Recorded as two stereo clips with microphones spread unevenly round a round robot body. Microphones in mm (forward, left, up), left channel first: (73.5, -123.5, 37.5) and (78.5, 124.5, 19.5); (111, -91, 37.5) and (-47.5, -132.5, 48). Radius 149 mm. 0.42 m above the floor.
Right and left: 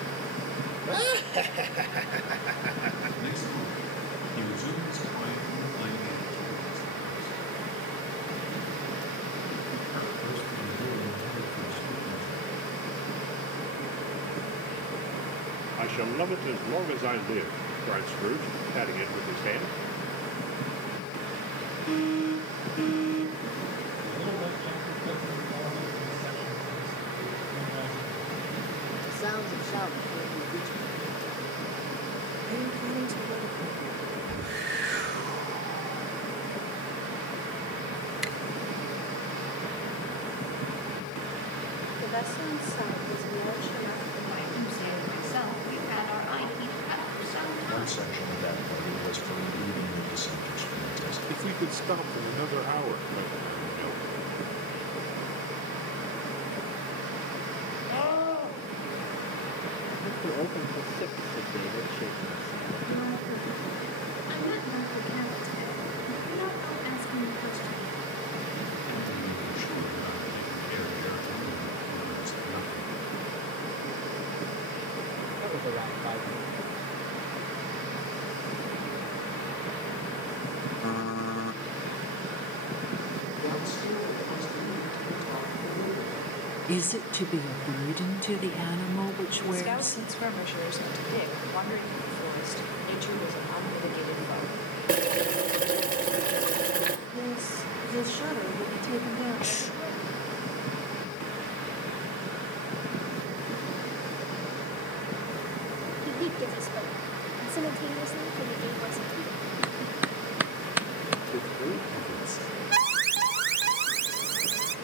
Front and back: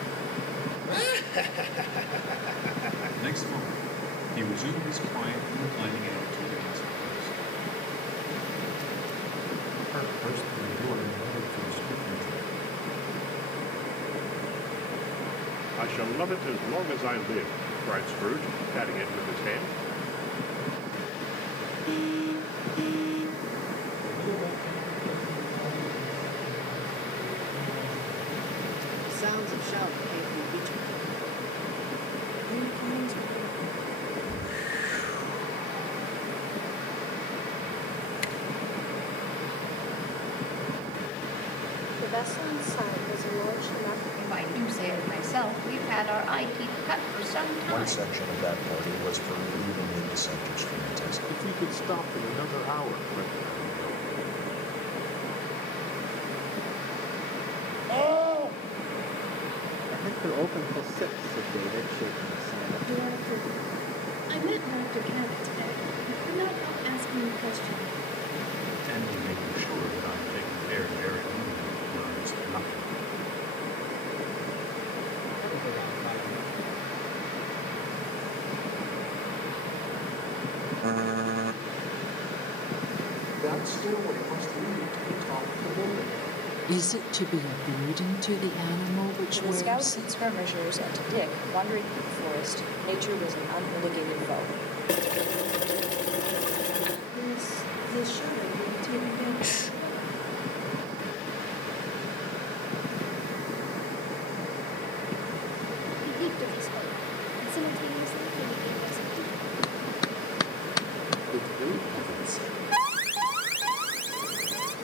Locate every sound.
0.9 s laughter: 15° left, 2 m; by 3.1 s 95° left, 1.9 m
3.2 s a man speaking: 80° right, 8.5 m
9.9 s a man speaking: 60° right, 5.5 m
15.8 s a man speaking: 95° left, 1.0 m
21.9 s an alarm: 35° right, 7.5 m
24.0 s a man speaking: 25° left, 5 m
29.1 s a man speaking: 165° right, 1.1 m
32.5 s a woman speaking: 40° left, 3 m
34.3 s a whoosh: 45° left, 8 m
38.2 s a camera shutter: 5° left, 2.5 m
42.0 s a woman speaking: 45° right, 3 m
44.2 s a woman speaking: 80° right, 7.5 m
47.7 s a man speaking: 55° right, 3.5 m
51.3 s a man speaking: 65° left, 0.9 m
57.9 s a scream: 105° right, 4 m
59.9 s a man speaking: 110° right, 0.8 m
62.9 s a woman speaking: 120° right, 3.5 m
68.9 s a man speaking: 85° right, 4 m
75.4 s a man speaking: 30° left, 1.9 m
80.8 s typing on a keyboard: 140° right, 0.7 m
83.4 s a woman speaking: 85° right, 3.5 m
86.7 s a woman speaking: 10° right, 0.9 m
89.3 s a woman speaking: 100° right, 3 m
94.9 s boiling: 45° left, 2.0 m
97.1 s a woman speaking: 10° left, 3.5 m
99.4 s breathing: 30° right, 0.7 m
106.0 s a woman speaking: 15° left, 2.0 m
109.6 s a clap: 25° left, 0.6 m
111.3 s a man speaking: 125° right, 1.5 m
112.7 s an alarm: 115° left, 1.8 m